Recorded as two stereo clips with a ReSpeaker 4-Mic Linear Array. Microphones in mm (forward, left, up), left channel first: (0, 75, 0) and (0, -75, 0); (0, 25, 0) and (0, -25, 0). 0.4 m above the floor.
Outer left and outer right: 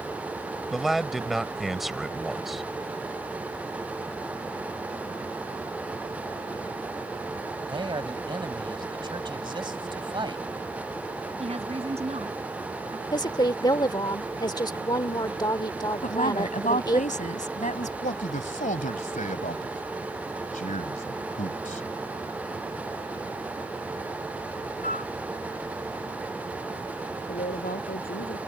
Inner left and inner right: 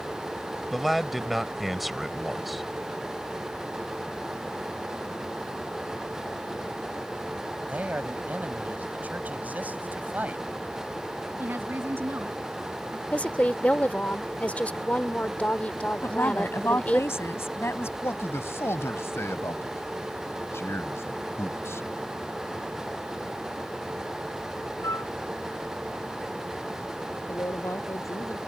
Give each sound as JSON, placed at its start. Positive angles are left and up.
{"t": 0.7, "sound": "a man speaking", "side_deg": 0}
{"t": 7.7, "sound": "a man speaking", "side_deg": -35}
{"t": 11.4, "sound": "a woman speaking", "side_deg": -45}
{"t": 13.1, "sound": "a woman speaking", "side_deg": 30}
{"t": 16.0, "sound": "a woman speaking", "side_deg": 55}
{"t": 18.0, "sound": "a man speaking", "side_deg": 60}
{"t": 24.8, "sound": "a flute", "side_deg": 75}
{"t": 27.3, "sound": "a woman speaking", "side_deg": 75}